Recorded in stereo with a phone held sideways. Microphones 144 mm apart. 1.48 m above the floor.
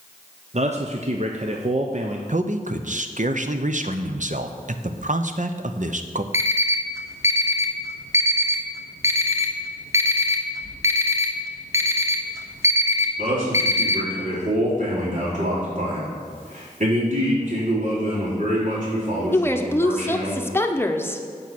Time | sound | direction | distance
0.5 | a man speaking | 50° right (ahead or behind) | 0.7 m
2.3 | a man speaking | 60° right (ahead or behind) | 0.7 m
6.3 | an alarm clock | 20° right (ahead or behind) | 0.9 m
13.2 | a man speaking | 60° right (ahead or behind) | 4 m
19.3 | a woman speaking | 15° left (ahead or behind) | 0.7 m